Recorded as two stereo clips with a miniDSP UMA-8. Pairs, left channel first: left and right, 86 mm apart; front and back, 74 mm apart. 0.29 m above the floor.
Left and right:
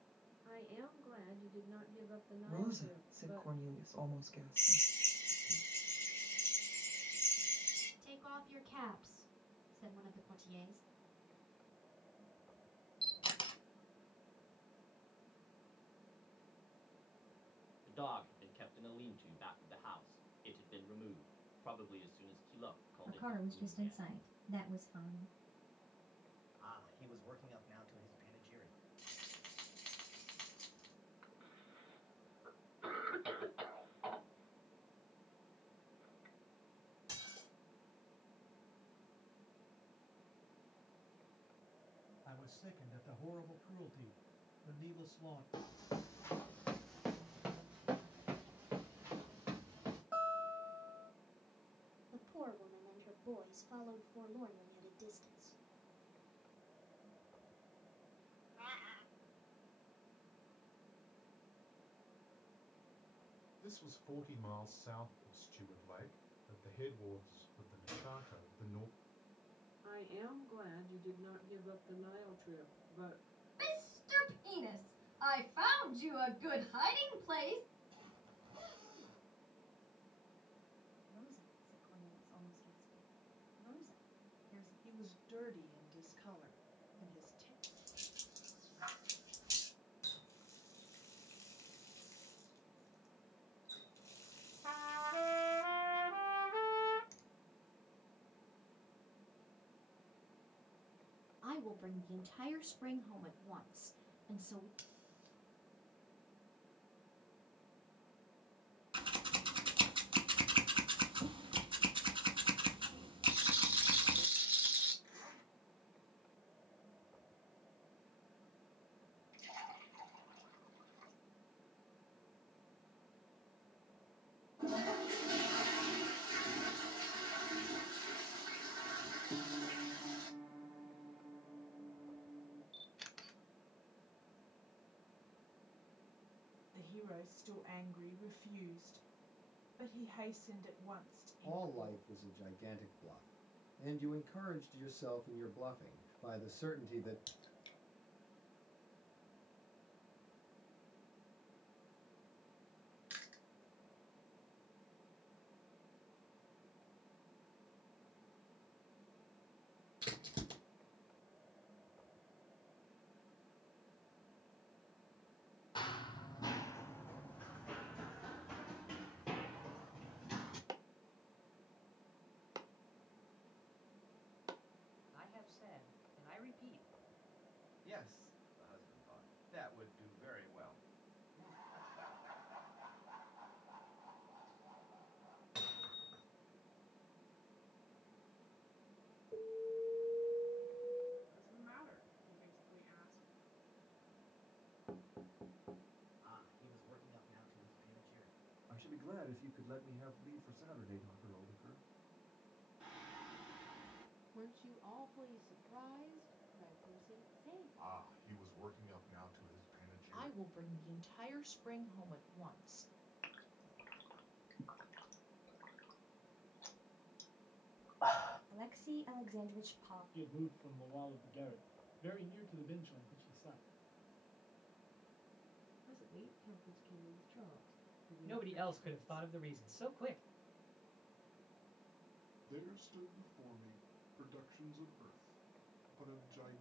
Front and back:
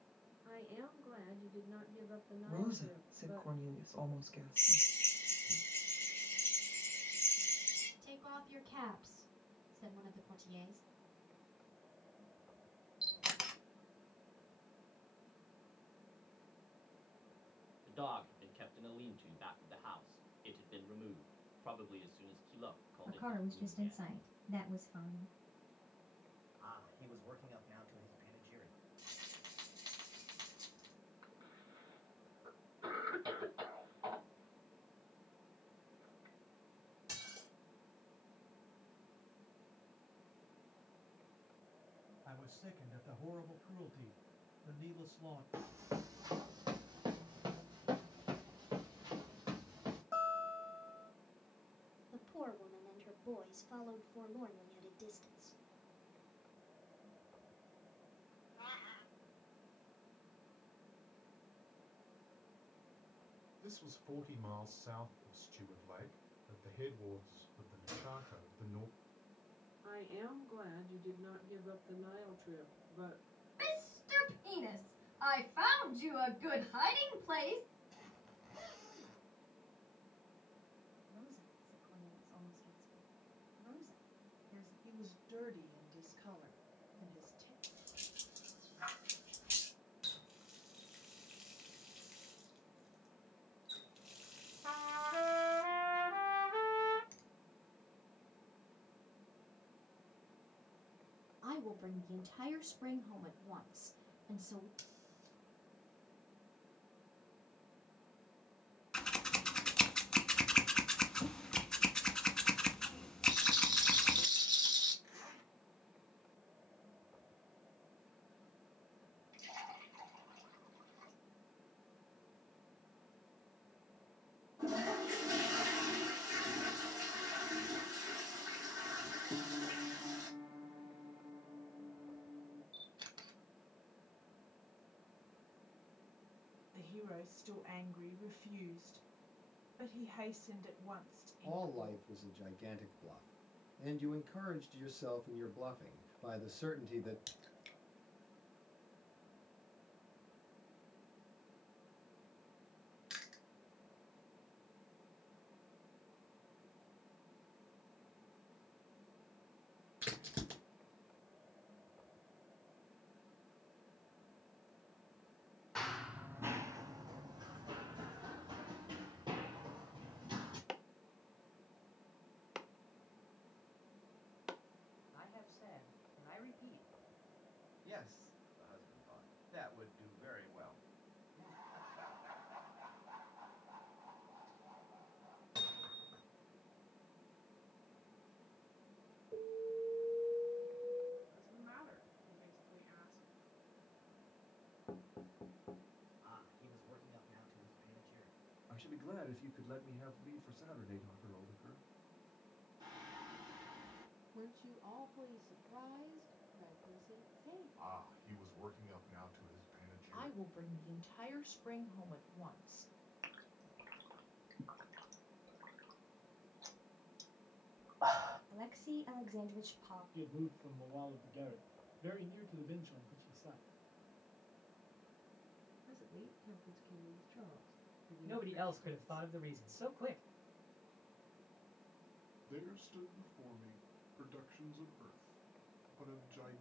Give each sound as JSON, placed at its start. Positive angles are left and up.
{"t": 0.5, "sound": "a woman speaking", "azimuth_deg": -140, "distance_m": 1.2}
{"t": 2.5, "sound": "a woman speaking", "azimuth_deg": -130, "distance_m": 1.2}
{"t": 4.6, "sound": "a drill", "azimuth_deg": 40, "distance_m": 0.8}
{"t": 8.0, "sound": "a woman speaking", "azimuth_deg": -170, "distance_m": 3.5}
{"t": 13.0, "sound": "a camera shutter", "azimuth_deg": 100, "distance_m": 1.0}
{"t": 17.9, "sound": "a man speaking", "azimuth_deg": 130, "distance_m": 1.2}
{"t": 23.1, "sound": "a woman speaking", "azimuth_deg": -120, "distance_m": 2.5}
{"t": 26.6, "sound": "a man speaking", "azimuth_deg": -170, "distance_m": 1.3}
{"t": 29.0, "sound": "keys jangling", "azimuth_deg": 170, "distance_m": 1.7}
{"t": 31.2, "sound": "a cough", "azimuth_deg": -170, "distance_m": 3.5}
{"t": 37.1, "sound": "dishes clattering", "azimuth_deg": -135, "distance_m": 2.5}
{"t": 42.2, "sound": "a man speaking", "azimuth_deg": 125, "distance_m": 1.9}
{"t": 45.5, "sound": "running footsteps", "azimuth_deg": 125, "distance_m": 0.9}
{"t": 50.1, "sound": "a guitar", "azimuth_deg": -155, "distance_m": 1.8}
{"t": 52.1, "sound": "a woman speaking", "azimuth_deg": -85, "distance_m": 1.3}
{"t": 58.6, "sound": "a cat meowing", "azimuth_deg": -15, "distance_m": 0.8}
{"t": 63.6, "sound": "a man speaking", "azimuth_deg": 140, "distance_m": 1.8}
{"t": 67.9, "sound": "a gunshot", "azimuth_deg": 165, "distance_m": 2.0}
{"t": 69.8, "sound": "a woman speaking", "azimuth_deg": -135, "distance_m": 2.5}
{"t": 73.6, "sound": "a shout", "azimuth_deg": -125, "distance_m": 3.0}
{"t": 77.9, "sound": "a zipper", "azimuth_deg": -95, "distance_m": 1.5}
{"t": 81.1, "sound": "a woman speaking", "azimuth_deg": 170, "distance_m": 1.9}
{"t": 84.8, "sound": "a woman speaking", "azimuth_deg": -175, "distance_m": 1.9}
{"t": 87.6, "sound": "a rattle", "azimuth_deg": -125, "distance_m": 1.4}
{"t": 90.0, "sound": "a running tap", "azimuth_deg": 95, "distance_m": 0.9}
{"t": 94.6, "sound": "a trumpet", "azimuth_deg": -145, "distance_m": 1.8}
{"t": 97.1, "sound": "a finger snap", "azimuth_deg": 50, "distance_m": 0.9}
{"t": 101.4, "sound": "a woman speaking", "azimuth_deg": -155, "distance_m": 2.5}
{"t": 104.8, "sound": "scissors", "azimuth_deg": -155, "distance_m": 1.0}
{"t": 108.9, "sound": "scissors", "azimuth_deg": -80, "distance_m": 0.7}
{"t": 113.3, "sound": "a rattle", "azimuth_deg": -160, "distance_m": 1.0}
{"t": 115.0, "sound": "a zipper", "azimuth_deg": -130, "distance_m": 2.5}
{"t": 119.3, "sound": "a splash", "azimuth_deg": -140, "distance_m": 2.5}
{"t": 124.6, "sound": "a toilet flushing", "azimuth_deg": -135, "distance_m": 2.5}
{"t": 129.3, "sound": "a piano", "azimuth_deg": -155, "distance_m": 2.5}
{"t": 132.7, "sound": "a camera shutter", "azimuth_deg": 180, "distance_m": 0.7}
{"t": 136.7, "sound": "a woman speaking", "azimuth_deg": -135, "distance_m": 2.5}
{"t": 141.4, "sound": "a man speaking", "azimuth_deg": 100, "distance_m": 1.5}
{"t": 147.3, "sound": "a crack", "azimuth_deg": 95, "distance_m": 0.8}
{"t": 153.1, "sound": "chewing", "azimuth_deg": -110, "distance_m": 1.1}
{"t": 160.0, "sound": "a crack", "azimuth_deg": -120, "distance_m": 3.0}
{"t": 165.8, "sound": "running footsteps", "azimuth_deg": 80, "distance_m": 0.5}
{"t": 170.7, "sound": "chopping", "azimuth_deg": -100, "distance_m": 0.5}
{"t": 175.1, "sound": "a man speaking", "azimuth_deg": -5, "distance_m": 1.3}
{"t": 177.8, "sound": "a man speaking", "azimuth_deg": -170, "distance_m": 2.5}
{"t": 181.3, "sound": "laughter", "azimuth_deg": -130, "distance_m": 2.0}
{"t": 185.6, "sound": "hammering", "azimuth_deg": -170, "distance_m": 3.5}
{"t": 189.3, "sound": "an alarm", "azimuth_deg": 175, "distance_m": 2.5}
{"t": 191.3, "sound": "a woman speaking", "azimuth_deg": -145, "distance_m": 2.5}
{"t": 194.9, "sound": "knocking", "azimuth_deg": 0, "distance_m": 0.9}
{"t": 196.2, "sound": "a man speaking", "azimuth_deg": -155, "distance_m": 3.0}
{"t": 198.7, "sound": "a man speaking", "azimuth_deg": -85, "distance_m": 1.3}
{"t": 202.8, "sound": "singing", "azimuth_deg": -170, "distance_m": 2.0}
{"t": 204.3, "sound": "a woman speaking", "azimuth_deg": -165, "distance_m": 1.8}
{"t": 207.8, "sound": "a man speaking", "azimuth_deg": -130, "distance_m": 3.0}
{"t": 210.1, "sound": "a woman speaking", "azimuth_deg": 10, "distance_m": 0.9}
{"t": 213.2, "sound": "a gasp", "azimuth_deg": 150, "distance_m": 0.9}
{"t": 218.5, "sound": "a woman speaking", "azimuth_deg": -145, "distance_m": 1.8}
{"t": 220.1, "sound": "a man speaking", "azimuth_deg": 155, "distance_m": 1.4}
{"t": 225.9, "sound": "a woman speaking", "azimuth_deg": -165, "distance_m": 3.0}
{"t": 228.2, "sound": "a man speaking", "azimuth_deg": -170, "distance_m": 1.5}
{"t": 232.5, "sound": "a man speaking", "azimuth_deg": -120, "distance_m": 1.6}